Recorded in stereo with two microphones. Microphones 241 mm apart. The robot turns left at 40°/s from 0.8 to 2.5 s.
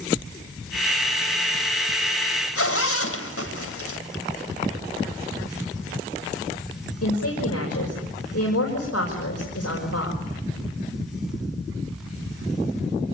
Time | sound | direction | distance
2.5 | a zipper | 65° left (ahead or behind) | 3 m
7.0 | a woman speaking | 75° left (ahead or behind) | 6 m